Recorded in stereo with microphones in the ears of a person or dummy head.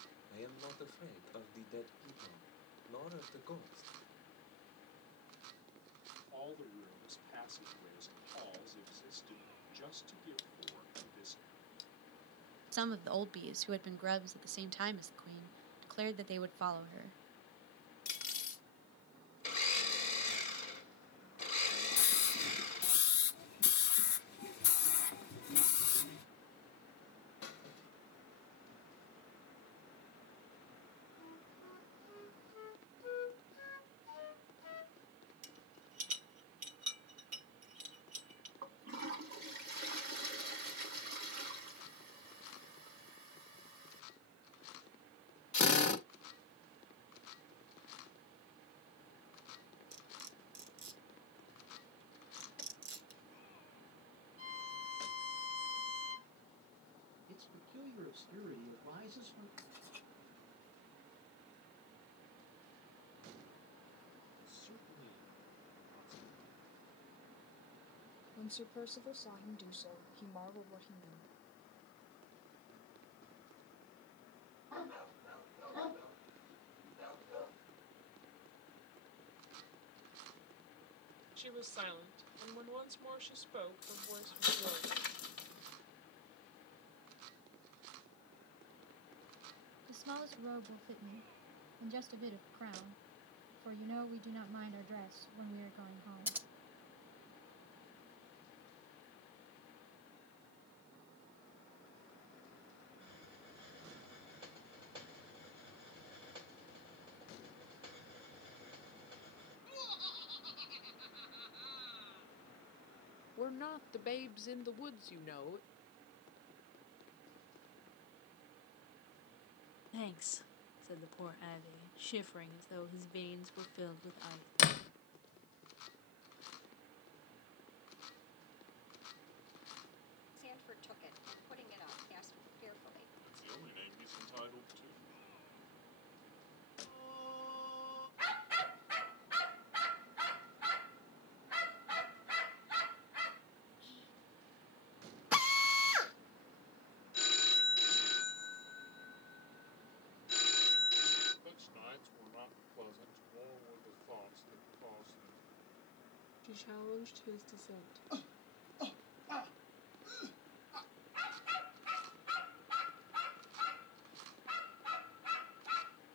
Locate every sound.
0.3 s a man speaking: 45° left (ahead or behind), 1.8 m
6.3 s a man speaking: 40° right (ahead or behind), 6 m
10.4 s crushing: 30° left (ahead or behind), 0.7 m
12.7 s a woman speaking: 70° right (ahead or behind), 0.6 m
18.1 s cutlery clinking: 40° left (ahead or behind), 1.6 m
19.4 s a blender: 35° left (ahead or behind), 2.0 m
21.9 s a scream: 45° left (ahead or behind), 0.8 m
27.4 s a squeak: 60° left (ahead or behind), 1.3 m
31.2 s a flute: 85° left, 0.8 m
35.4 s a rattle: 50° right (ahead or behind), 1.5 m
38.6 s a toilet flushing: 55° right (ahead or behind), 1.7 m
45.5 s a drill: 35° left (ahead or behind), 1.8 m
49.9 s cutlery clinking: 60° right (ahead or behind), 1.9 m
54.4 s a violin: 45° right (ahead or behind), 5 m
57.3 s a man speaking: 55° right (ahead or behind), 1.5 m
59.6 s writing: 20° right (ahead or behind), 3 m
64.5 s a man speaking: 40° right (ahead or behind), 5 m
68.4 s a woman speaking: centre (ahead or behind), 1.7 m
74.7 s a dog barking: 15° right (ahead or behind), 4 m
81.4 s a woman speaking: 35° right (ahead or behind), 1.4 m
83.8 s an explosion: 55° left (ahead or behind), 1.6 m
89.9 s a woman speaking: 70° right (ahead or behind), 0.7 m
96.3 s scissors: 15° right (ahead or behind), 0.7 m
103.0 s a hiss: 30° right (ahead or behind), 3.5 m
109.7 s laughter: 60° left (ahead or behind), 1.9 m
113.4 s a woman speaking: 55° left (ahead or behind), 0.5 m
119.9 s a woman speaking: 65° left (ahead or behind), 0.6 m
124.6 s a door slam: 50° left (ahead or behind), 0.7 m
130.4 s a woman speaking: 30° left (ahead or behind), 2 m
133.2 s a man speaking: 40° right (ahead or behind), 2.5 m
136.8 s singing: 40° right (ahead or behind), 4.5 m
138.2 s a dog barking: 20° right (ahead or behind), 4 m
143.8 s whispering: 25° left (ahead or behind), 1.3 m
145.3 s a drill: 10° right (ahead or behind), 1.9 m
147.1 s a phone ringing: 55° left (ahead or behind), 2.5 m
151.4 s a man speaking: 30° right (ahead or behind), 5.5 m
156.4 s a woman speaking: 70° left (ahead or behind), 0.8 m
158.1 s a shout: 20° right (ahead or behind), 3 m
161.1 s a dog barking: 30° right (ahead or behind), 4 m